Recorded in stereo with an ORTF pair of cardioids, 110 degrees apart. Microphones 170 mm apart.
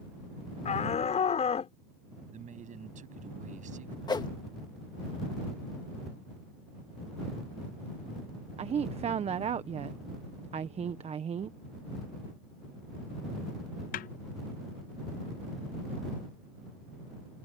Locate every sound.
0.7 s a shout: 40° left; by 1.8 s 35° left
2.3 s a man speaking: 50° right
4.1 s a whoosh: 25° left
8.6 s a woman speaking: 40° right
13.9 s a snare drum: 55° left